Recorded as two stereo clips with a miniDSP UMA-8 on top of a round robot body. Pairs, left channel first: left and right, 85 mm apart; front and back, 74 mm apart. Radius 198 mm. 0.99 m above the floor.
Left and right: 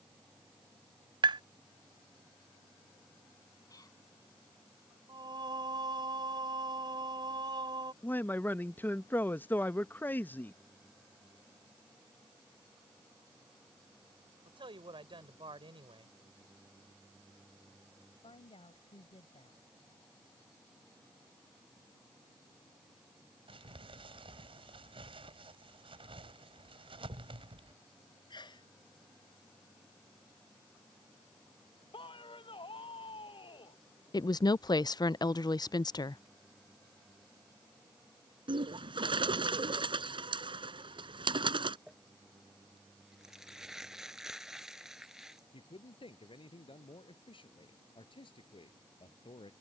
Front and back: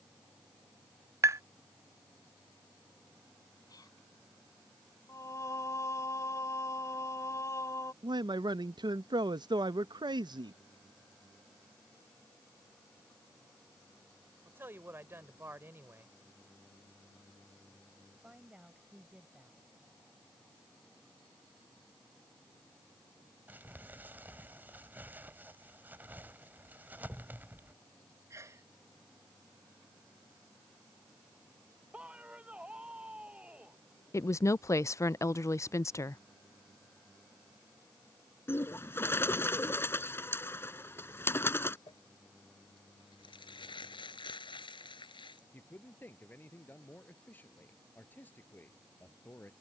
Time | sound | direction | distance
1.2 | tapping | 130° right | ?
3.7 | whispering | 40° left | ?
5.1 | singing | 50° right | ?
8.0 | a man speaking | 160° left | ?
14.4 | a man speaking | 120° right | ?
18.2 | a woman speaking | 100° left | ?
23.5 | crumpling | 115° right | ?
28.3 | a sneeze | 125° left | ?
31.9 | a man speaking | 105° left | ?
34.1 | a woman speaking | 50° left | ?
38.5 | a bird | 60° right | ?
41.9 | crumpling | 5° right | ?
45.5 | a man speaking | 65° left | ?